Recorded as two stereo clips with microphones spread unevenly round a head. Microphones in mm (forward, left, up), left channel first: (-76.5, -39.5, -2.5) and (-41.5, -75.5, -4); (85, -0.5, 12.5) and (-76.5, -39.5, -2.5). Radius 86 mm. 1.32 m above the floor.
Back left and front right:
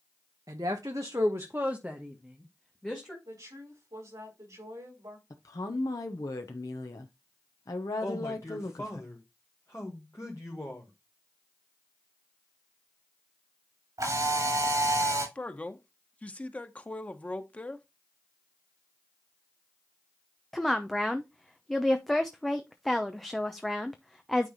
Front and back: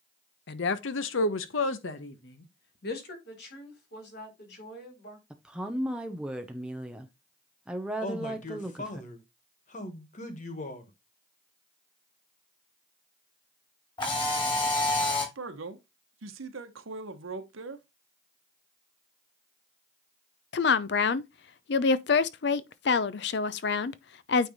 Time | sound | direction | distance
0.5 | a woman speaking | 10° right | 0.8 m
3.2 | a woman speaking | 10° right | 4 m
5.3 | a woman speaking | 110° left | 0.8 m
8.0 | a man speaking | 65° left | 1.6 m
14.0 | a camera shutter | 50° right | 3 m
15.3 | a man speaking | 160° right | 1.0 m
20.5 | a woman speaking | 45° left | 0.5 m